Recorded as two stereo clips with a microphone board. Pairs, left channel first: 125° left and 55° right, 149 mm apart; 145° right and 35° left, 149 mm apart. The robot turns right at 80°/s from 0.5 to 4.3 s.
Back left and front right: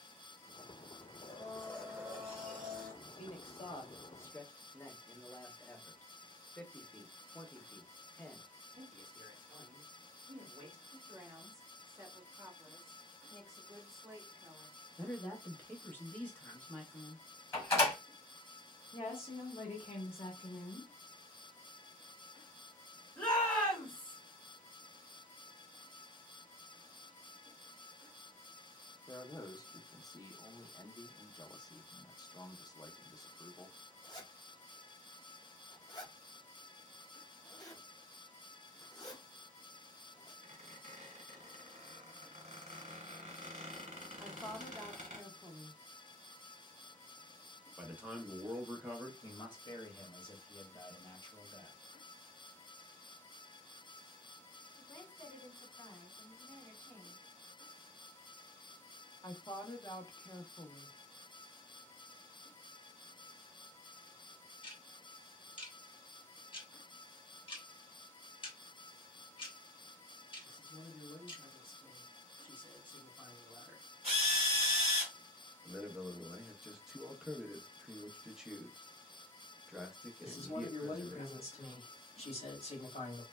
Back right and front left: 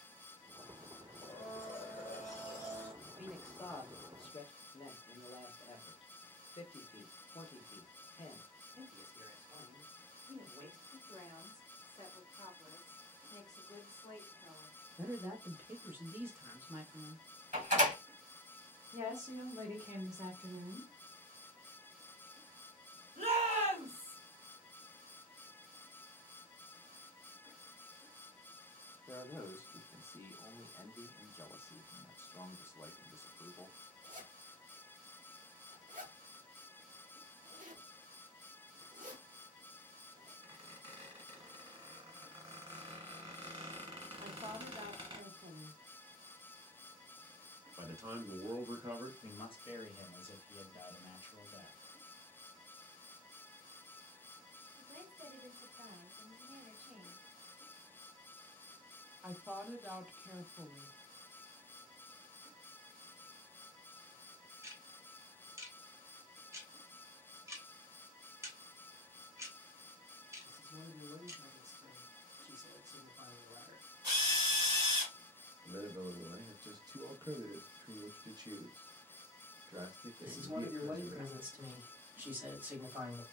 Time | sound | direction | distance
1.2 | a blender | 165° left | 0.8 m
3.0 | a man speaking | 95° left | 0.7 m
8.7 | a man speaking | 25° right | 1.1 m
10.9 | a woman speaking | 105° right | 1.0 m
15.0 | a woman speaking | 75° left | 0.9 m
17.5 | a door slam | 60° left | 1.4 m
18.9 | a woman speaking | 90° left | 1.0 m
23.2 | a shout | 50° left | 1.5 m
29.1 | a man speaking | 160° left | 0.6 m
34.0 | a zipper | 60° left | 0.9 m
40.4 | a squeak | 20° right | 1.3 m
44.2 | a woman speaking | 40° left | 0.9 m
47.8 | a man speaking | 5° left | 0.7 m
49.2 | a man speaking | 175° left | 0.8 m
54.8 | a woman speaking | 55° left | 1.6 m
59.2 | a woman speaking | 105° left | 0.6 m
64.6 | ticking | 95° left | 0.8 m
70.5 | a man speaking | 5° left | 1.3 m
74.0 | a drill | 20° right | 1.4 m
75.6 | a man speaking | 25° left | 0.7 m
80.2 | a man speaking | 110° left | 1.2 m